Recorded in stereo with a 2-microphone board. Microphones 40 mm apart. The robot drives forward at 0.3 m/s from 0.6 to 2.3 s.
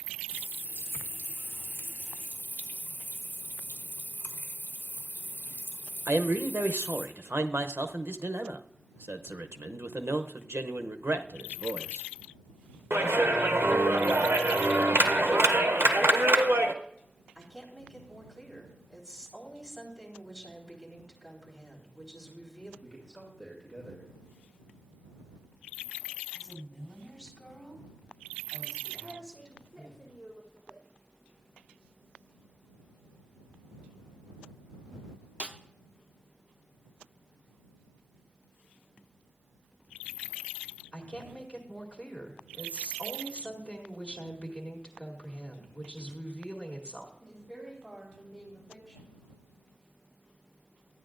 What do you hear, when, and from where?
0.3 s a running tap: 70° left (ahead or behind), 1.4 m; by 7.1 s 55° left (ahead or behind), 1.6 m
6.1 s a man speaking: 75° right (ahead or behind), 0.6 m
12.9 s a clap: 75° right (ahead or behind), 0.8 m
17.4 s a woman speaking: centre (ahead or behind), 4 m
22.8 s a man speaking: centre (ahead or behind), 2.5 m
26.3 s a woman speaking: 10° left (ahead or behind), 4 m
29.0 s a woman speaking: 15° right (ahead or behind), 3.5 m
35.4 s a snare drum: 35° right (ahead or behind), 0.6 m
40.9 s a woman speaking: 20° left (ahead or behind), 2.5 m
47.2 s a woman speaking: 15° right (ahead or behind), 3.5 m